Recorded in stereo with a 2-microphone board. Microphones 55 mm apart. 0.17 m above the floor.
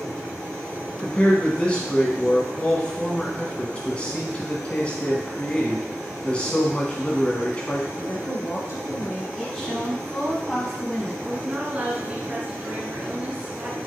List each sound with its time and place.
1.0 s a man speaking: 20° left (ahead or behind), 1.2 m
8.0 s a woman speaking: 55° left (ahead or behind), 2.0 m
9.4 s a woman speaking: 15° left (ahead or behind), 1.4 m
11.2 s a woman speaking: 25° right (ahead or behind), 1.6 m